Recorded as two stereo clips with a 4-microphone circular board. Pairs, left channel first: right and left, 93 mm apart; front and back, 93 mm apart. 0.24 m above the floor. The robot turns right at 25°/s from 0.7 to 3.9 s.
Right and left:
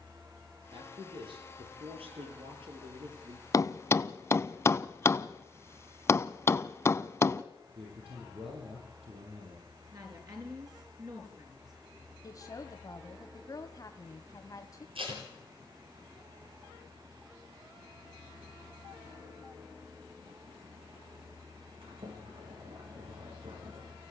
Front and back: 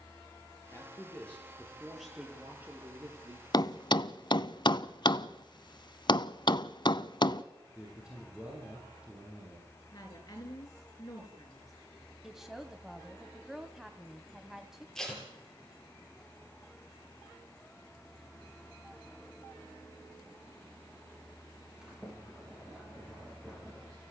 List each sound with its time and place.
0.7 s a man speaking: 60° left, 5.5 m; by 3.4 s 125° left, 5.5 m
3.5 s a thud: 40° right, 0.5 m; by 7.4 s 30° right, 0.5 m
7.8 s a man speaking: 100° left, 7.5 m
9.9 s a woman speaking: 50° left, 4.5 m
12.2 s a woman speaking: 95° right, 1.3 m
14.9 s tape being pulled: 80° left, 4.5 m
21.8 s a sliding door: 95° left, 4.5 m